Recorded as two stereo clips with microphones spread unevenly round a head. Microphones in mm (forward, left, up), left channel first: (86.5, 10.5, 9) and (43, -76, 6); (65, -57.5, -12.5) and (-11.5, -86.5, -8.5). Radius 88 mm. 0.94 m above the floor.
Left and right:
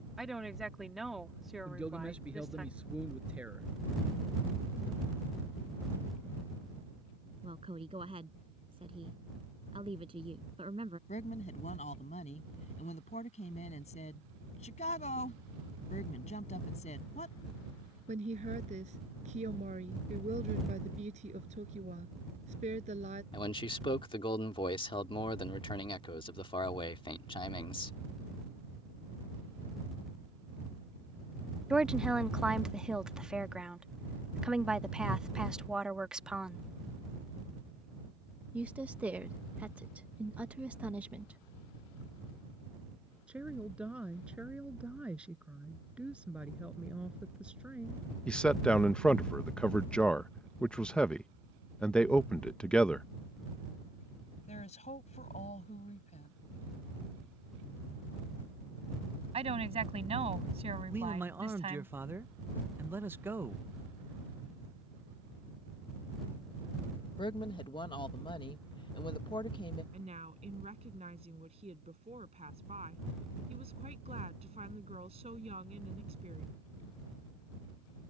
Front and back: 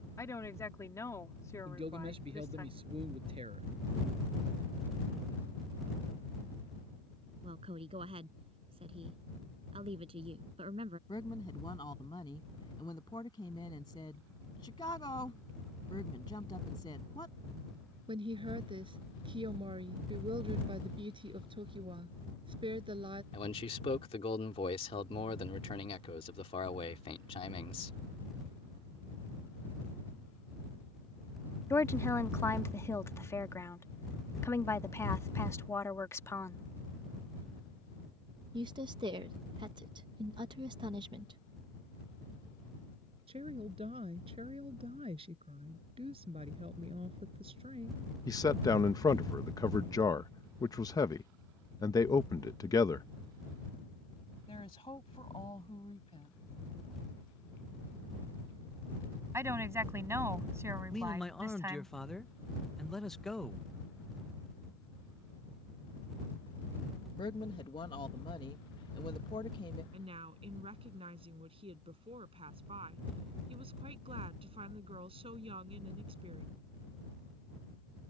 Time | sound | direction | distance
0.2 | a woman speaking | 30° right | ?
1.6 | a man speaking | 160° left | ?
7.4 | a woman speaking | straight behind | ?
11.1 | a woman speaking | 85° left | ?
18.1 | a woman speaking | 145° right | ?
23.3 | a man speaking | 30° left | ?
31.7 | a woman speaking | 35° right | ?
38.5 | a woman speaking | 170° left | ?
43.3 | a woman speaking | 160° left | ?
48.3 | a man speaking | 20° right | ?
54.5 | a woman speaking | 80° left | ?
59.3 | a woman speaking | 100° right | ?
60.9 | a man speaking | 60° right | ?
67.2 | a woman speaking | 35° left | ?
69.9 | a woman speaking | 175° right | ?